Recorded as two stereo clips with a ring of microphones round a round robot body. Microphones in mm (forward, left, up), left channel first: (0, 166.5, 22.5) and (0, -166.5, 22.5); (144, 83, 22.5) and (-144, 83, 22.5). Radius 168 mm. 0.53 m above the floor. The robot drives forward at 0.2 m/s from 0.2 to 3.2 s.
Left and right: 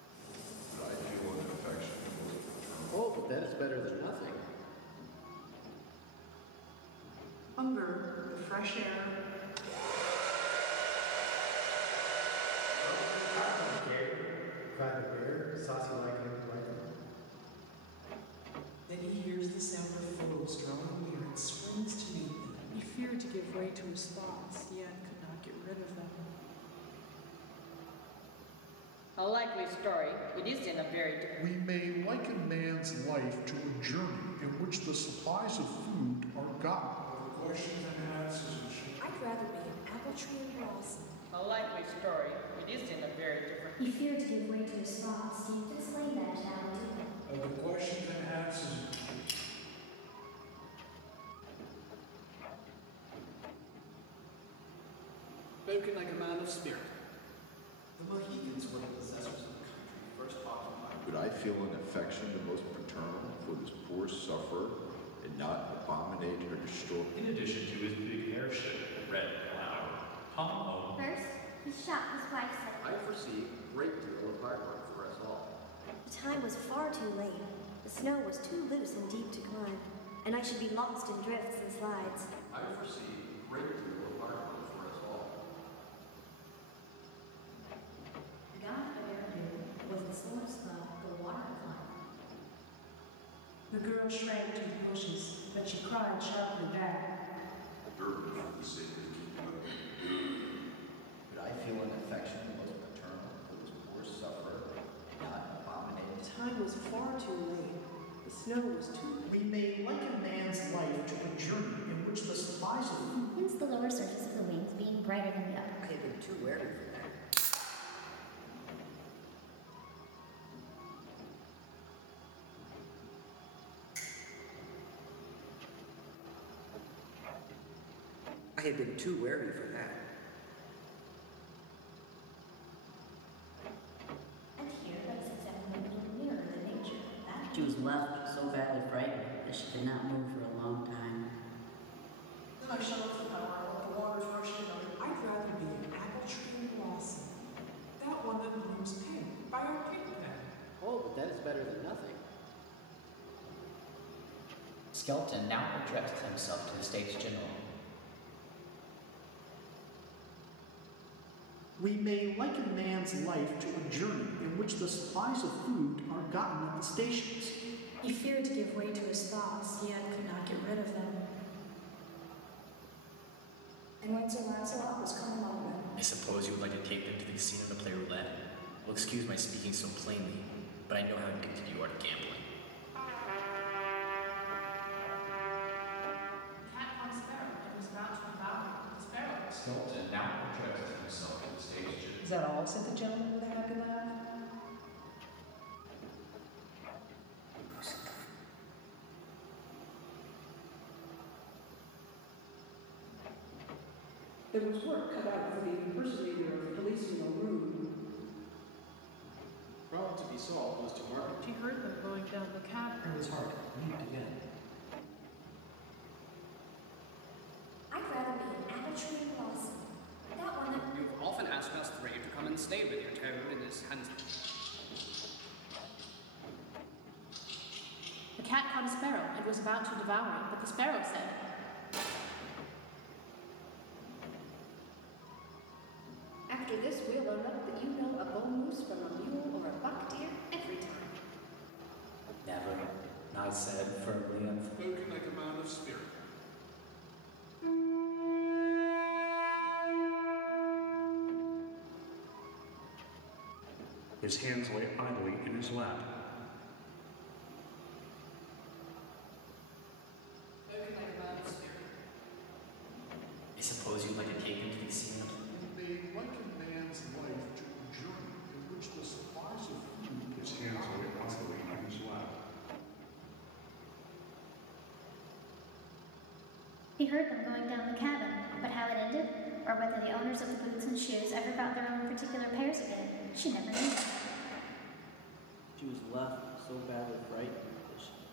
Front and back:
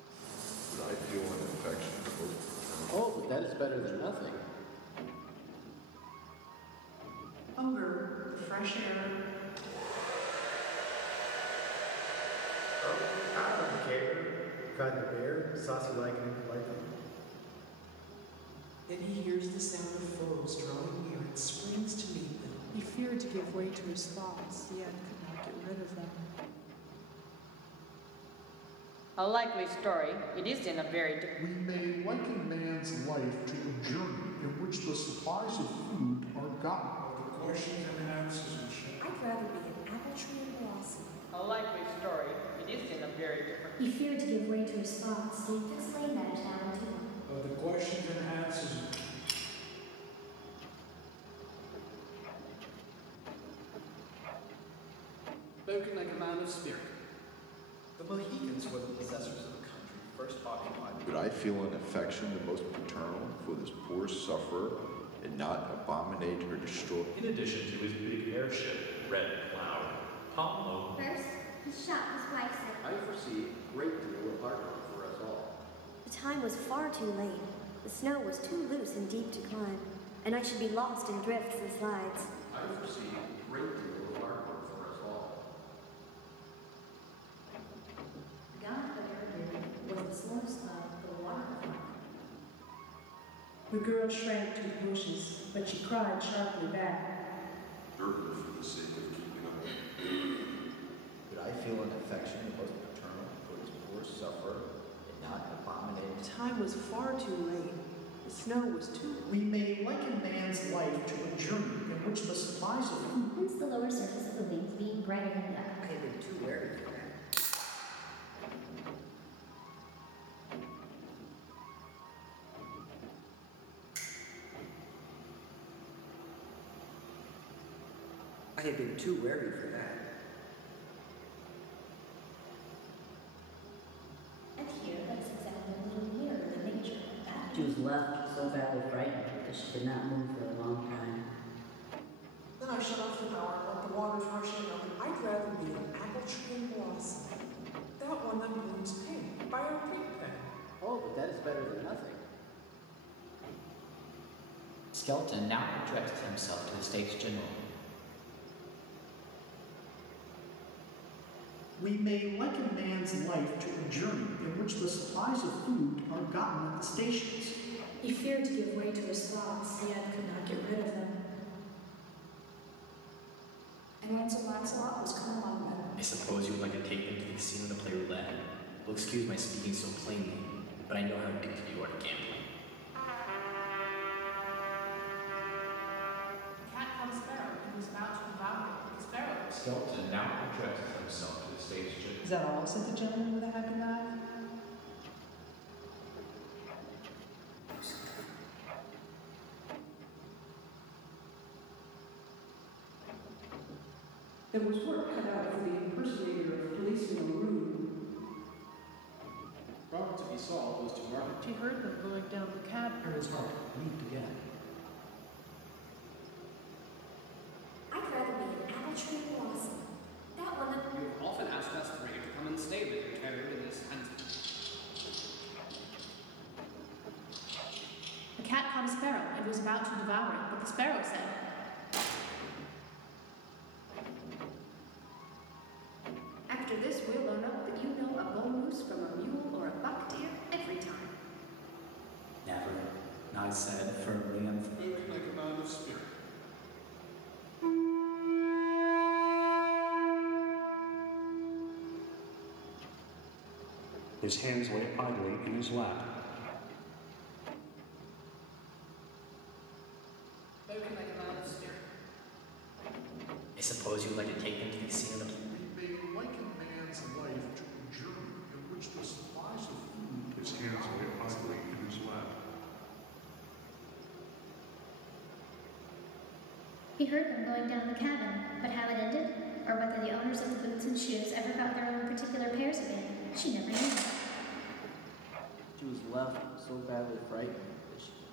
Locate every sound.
0.7 s a man speaking: 80° left, 1.4 m; by 3.9 s 105° left, 1.4 m
2.9 s a man speaking: 50° left, 0.7 m; by 4.5 s 55° left, 0.7 m
7.6 s a woman speaking: 145° right, 1.6 m
9.6 s a hair dryer: 105° right, 0.7 m
12.8 s a man speaking: 90° left, 3 m
18.9 s a woman speaking: 140° left, 2 m
22.7 s a woman speaking: 110° left, 0.7 m
29.2 s a woman speaking: 95° left, 0.6 m
31.4 s a man speaking: 60° right, 0.7 m
37.0 s a man speaking: 135° left, 3.5 m
39.0 s a woman speaking: 50° left, 0.8 m
41.3 s a woman speaking: 80° right, 0.9 m
43.8 s a woman speaking: 140° left, 1.0 m
45.7 s a woman speaking: 170° left, 2 m
47.3 s a man speaking: 105° left, 2.0 m
48.9 s a squeak: 90° left, 1.7 m
55.7 s a man speaking: 130° right, 0.6 m
58.0 s a man speaking: 85° left, 2.5 m
61.1 s a man speaking: 90° left, 0.8 m
67.1 s a man speaking: 105° left, 2 m
71.0 s a woman speaking: 10° left, 0.9 m
72.8 s a man speaking: 90° right, 1.4 m
76.1 s a woman speaking: 100° left, 0.9 m
82.5 s a man speaking: 125° left, 3.5 m
88.5 s a woman speaking: 55° left, 1.9 m
93.7 s a woman speaking: 55° left, 2 m
98.0 s a man speaking: 110° left, 3 m
99.6 s throat clearing: 90° left, 2.5 m
101.3 s a man speaking: 105° left, 1.6 m
106.2 s a woman speaking: 90° left, 0.7 m
109.3 s a man speaking: 75° left, 2.5 m
113.4 s a woman speaking: 60° right, 0.8 m
115.8 s a man speaking: 135° right, 1.2 m
117.3 s a pop: 130° right, 0.8 m
124.0 s a finger snap: 150° left, 3 m
128.6 s a man speaking: 125° right, 0.7 m
134.6 s a woman speaking: 110° left, 3.5 m
137.5 s a man speaking: 90° right, 1.4 m
142.6 s a woman speaking: 100° left, 3 m
145.0 s a woman speaking: 80° left, 1.9 m
150.8 s a man speaking: 115° right, 0.6 m
154.9 s a man speaking: 40° left, 1.0 m
161.8 s a man speaking: 15° right, 0.9 m
168.0 s a woman speaking: 130° right, 1.5 m
174.0 s a woman speaking: 170° right, 1.8 m
176.0 s a man speaking: 95° right, 0.9 m
182.9 s a trumpet: 155° right, 0.7 m
186.6 s a woman speaking: 140° left, 3 m
189.5 s a man speaking: 115° left, 2 m
192.2 s a woman speaking: 45° left, 1.1 m
197.7 s whispering: straight ahead, 0.7 m
204.5 s a woman speaking: 145° left, 1.5 m
209.9 s a man speaking: 135° right, 0.9 m
211.4 s a woman speaking: 105° left, 1.0 m
213.0 s a man speaking: 60° left, 1.9 m
217.9 s a woman speaking: 120° left, 2 m
220.9 s a man speaking: 55° right, 0.7 m
224.2 s a bird: 75° left, 1.9 m
228.4 s a woman speaking: 150° right, 0.8 m
231.9 s a gunshot: 175° right, 0.7 m
236.5 s a woman speaking: 150° left, 1.4 m
242.4 s a man speaking: 140° left, 1.6 m
244.8 s a man speaking: 175° left, 1.3 m
247.6 s a flute: 150° left, 1.2 m
254.2 s a man speaking: 65° left, 0.9 m
260.7 s a man speaking: 85° left, 2.5 m
263.6 s a man speaking: 85° left, 1.9 m
265.5 s a man speaking: 160° left, 1.5 m
270.4 s a man speaking: 160° left, 1.3 m
277.0 s a woman speaking: 10° left, 0.9 m
283.7 s cutlery clinking: straight behind, 1.5 m
285.8 s a man speaking: 55° left, 0.6 m